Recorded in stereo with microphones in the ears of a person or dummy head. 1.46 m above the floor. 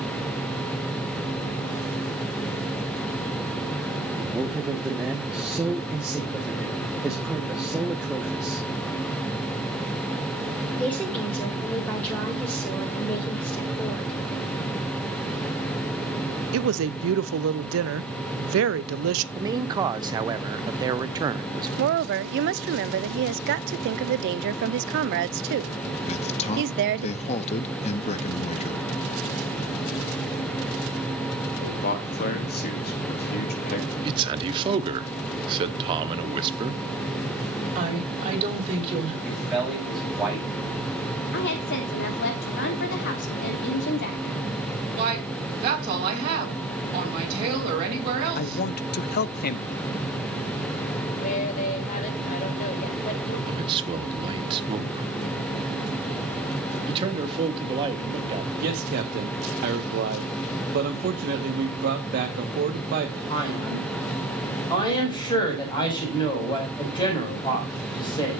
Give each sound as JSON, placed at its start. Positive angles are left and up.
{"t": 4.2, "sound": "a man speaking", "side_deg": -5, "distance_m": 1.5}
{"t": 10.8, "sound": "a woman speaking", "side_deg": 10, "distance_m": 8.0}
{"t": 16.5, "sound": "a woman speaking", "side_deg": -75, "distance_m": 0.8}
{"t": 19.4, "sound": "a man speaking", "side_deg": -25, "distance_m": 0.6}
{"t": 21.8, "sound": "a woman speaking", "side_deg": -65, "distance_m": 0.6}
{"t": 26.1, "sound": "a man speaking", "side_deg": 35, "distance_m": 0.6}
{"t": 31.6, "sound": "a man speaking", "side_deg": 45, "distance_m": 2.0}
{"t": 34.0, "sound": "a man speaking", "side_deg": -25, "distance_m": 1.1}
{"t": 37.8, "sound": "a woman speaking", "side_deg": -35, "distance_m": 5.5}
{"t": 39.2, "sound": "a man speaking", "side_deg": -5, "distance_m": 6.5}
{"t": 41.3, "sound": "a woman speaking", "side_deg": 55, "distance_m": 3.0}
{"t": 45.0, "sound": "a woman speaking", "side_deg": -25, "distance_m": 5.5}
{"t": 48.4, "sound": "a man speaking", "side_deg": 50, "distance_m": 0.5}
{"t": 51.2, "sound": "a woman speaking", "side_deg": 45, "distance_m": 3.0}
{"t": 53.5, "sound": "a man speaking", "side_deg": -25, "distance_m": 1.5}
{"t": 56.9, "sound": "a man speaking", "side_deg": -30, "distance_m": 2.0}
{"t": 58.6, "sound": "a man speaking", "side_deg": -50, "distance_m": 1.5}
{"t": 63.3, "sound": "a man speaking", "side_deg": 20, "distance_m": 6.0}